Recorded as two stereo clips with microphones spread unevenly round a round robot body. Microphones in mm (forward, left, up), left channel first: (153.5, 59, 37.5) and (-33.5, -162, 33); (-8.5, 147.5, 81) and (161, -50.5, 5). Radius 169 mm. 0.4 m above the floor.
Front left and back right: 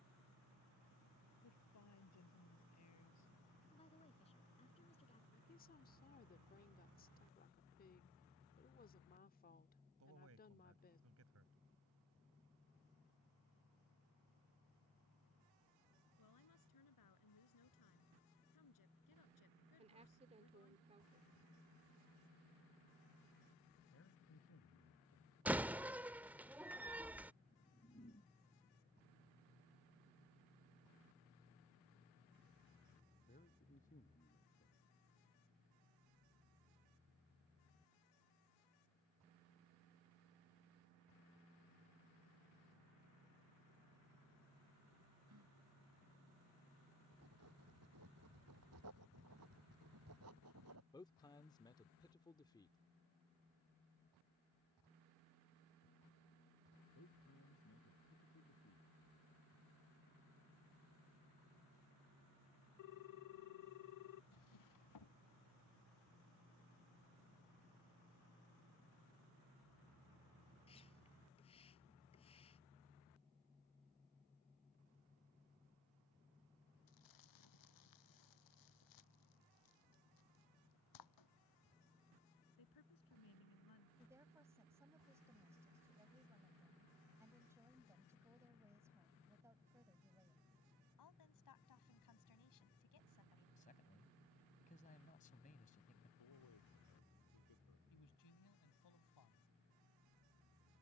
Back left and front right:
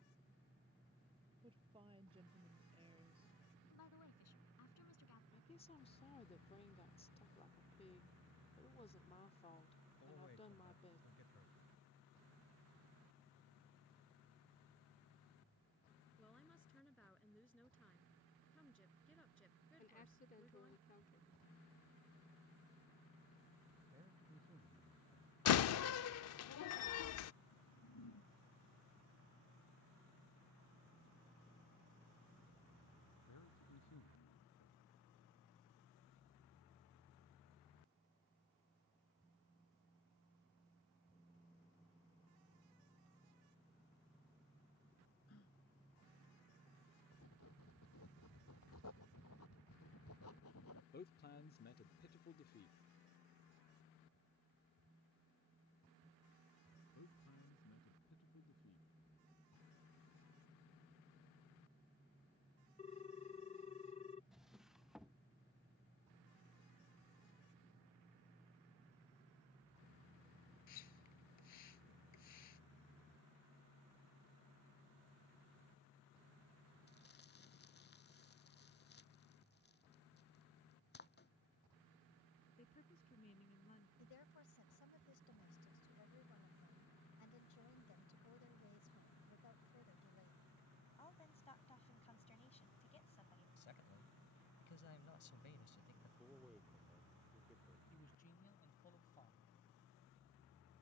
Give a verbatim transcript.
What fine gentleman's airs. By the way, Fisher, after Mister Gafford... Yes, I'm sorry the brain got stuck like a pig, but it wasn't my fault, oh, and I've done my best. Don't get through. Well, I must turn about and lose no time. Come, Jip, get up, Jip. Good An horse. Accidental encounter. Both plans met a pitiful defeat. Both plans met a pitiful defeat. They purposed remaining in London. He therefore sent some of his domestics to every one of them, and enjoined them to go their ways home without further delay. All then stalked off in consternation to get somebody. Secondly, because I am not so vain as to think that... Go away, Conrad. Don't get hurt. He was genial and full of fun.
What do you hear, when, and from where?
1.4 s a woman speaking: 20° left
3.7 s a woman speaking: 125° left
5.3 s a woman speaking: 50° left
10.0 s a man speaking: 170° right
16.2 s a woman speaking: 45° left
19.8 s a woman speaking: 170° right
23.9 s a man speaking: 15° left
25.4 s a door slam: 150° left
27.5 s a whoosh: 120° left
33.3 s a man speaking: 120° left
45.3 s a gasp: 175° right
47.1 s writing: straight behind
50.9 s a man speaking: 100° left
57.0 s a man speaking: 100° left
62.8 s a ringtone: 55° left
64.3 s a drawer: 40° left
70.7 s a splash: 125° left
76.9 s crumpling: 80° left
82.6 s a woman speaking: 70° left
84.0 s a woman speaking: 150° left
91.0 s a woman speaking: 60° left
93.6 s a man speaking: 115° left
96.2 s a man speaking: 40° left
97.9 s a man speaking: 65° left